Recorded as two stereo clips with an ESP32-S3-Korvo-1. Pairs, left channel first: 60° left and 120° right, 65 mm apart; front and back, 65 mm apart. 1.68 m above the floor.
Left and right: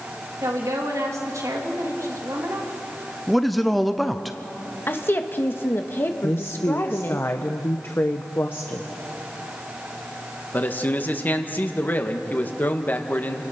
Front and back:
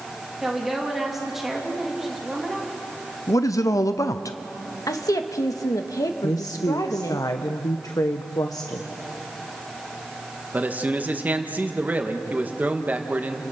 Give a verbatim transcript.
Shall we go and ask the chairwoman if she's warm enough? What is it all about? I see a piece in the paper describing it. Sighed in betrayed fluster. But as soon as his hand seized the railing, he was thrown backward in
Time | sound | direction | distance
0.4 | a woman speaking | 95° right | 3 m
3.3 | a man speaking | 30° right | 0.6 m
4.9 | a woman speaking | 10° left | 1.6 m
6.2 | a woman speaking | 10° left | 1.1 m
10.5 | a man speaking | 115° left | 1.5 m